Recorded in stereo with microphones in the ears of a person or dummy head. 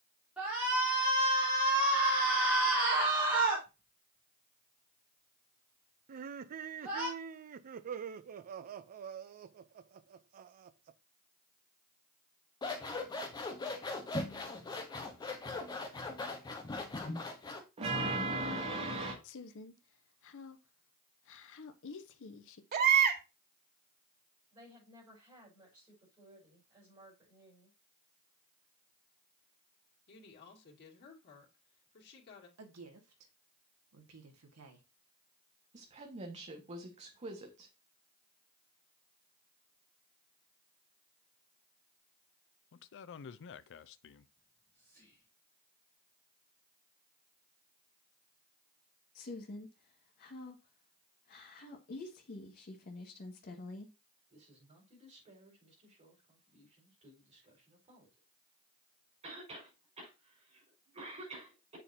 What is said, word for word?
Susan, how how is he? She... They had never had much superfluity, as Margaret knew. Judy also did her part, for she got a... A gift? Repeated Fouquet. His penmanship was exquisite. What's that on his neck? Asked the... See. Susan, how... how is he? She finished unsteadily. This is not to disparage Mister Shaw's contributions to the discussion of politics.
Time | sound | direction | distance
0.4 | a shout | 5° right (ahead or behind) | 4 m
6.1 | laughter | 40° right (ahead or behind) | 0.6 m
12.6 | scissors | 25° left (ahead or behind) | 1.1 m
17.8 | a chime | 30° right (ahead or behind) | 2 m
19.2 | a woman speaking | 70° left (ahead or behind) | 1.1 m
22.7 | a baby crying | 50° right (ahead or behind) | 1.8 m
24.5 | a woman speaking | 20° right (ahead or behind) | 5.5 m
30.1 | a woman speaking | 60° left (ahead or behind) | 2.5 m
32.6 | a woman speaking | 75° right (ahead or behind) | 1.8 m
35.7 | a woman speaking | 30° right (ahead or behind) | 1.6 m
42.7 | a man speaking | 70° left (ahead or behind) | 0.6 m
44.4 | whispering | 15° left (ahead or behind) | 3 m
49.1 | a woman speaking | 55° left (ahead or behind) | 1.8 m
54.3 | a man speaking | 30° right (ahead or behind) | 5 m
59.2 | a cough | 25° right (ahead or behind) | 6 m